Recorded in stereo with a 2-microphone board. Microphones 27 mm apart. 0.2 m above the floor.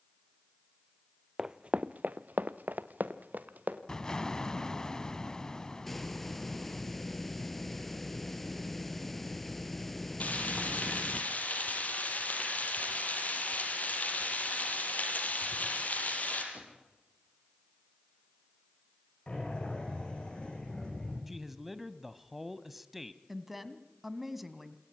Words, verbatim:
She has littered the whole estate. And then, amazingly,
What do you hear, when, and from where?
1.4 s running footsteps: 25° right (ahead or behind), 1.0 m; by 3.8 s 75° right (ahead or behind), 3 m
3.9 s an explosion: 25° left (ahead or behind), 0.7 m
5.8 s a hiss: 5° left (ahead or behind), 2 m
10.2 s frying: 60° left (ahead or behind), 7 m
16.5 s a gunshot: 65° right (ahead or behind), 5.5 m
19.3 s breathing: 35° left (ahead or behind), 9.5 m
21.3 s a man speaking: 5° right (ahead or behind), 1.0 m
23.3 s a woman speaking: 5° right (ahead or behind), 1.8 m